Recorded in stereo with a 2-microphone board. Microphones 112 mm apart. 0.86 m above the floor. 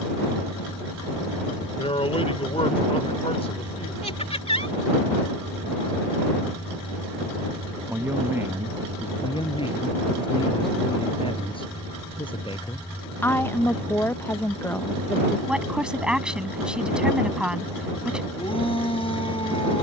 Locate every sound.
1.8 s a man speaking: 60° left (ahead or behind)
4.0 s laughter: 65° left (ahead or behind)
7.9 s a man speaking: 25° right (ahead or behind)
9.2 s a man speaking: 50° left (ahead or behind)
13.2 s a woman speaking: 20° left (ahead or behind)
15.5 s a woman speaking: 10° right (ahead or behind)
18.4 s a shout: 55° left (ahead or behind)